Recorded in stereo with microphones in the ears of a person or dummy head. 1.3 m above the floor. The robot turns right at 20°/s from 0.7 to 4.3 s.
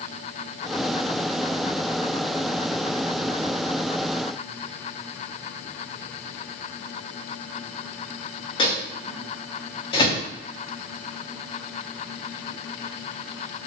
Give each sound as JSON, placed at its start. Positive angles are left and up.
{"t": 8.6, "sound": "a microwave", "side_deg": 30, "distance_m": 0.6}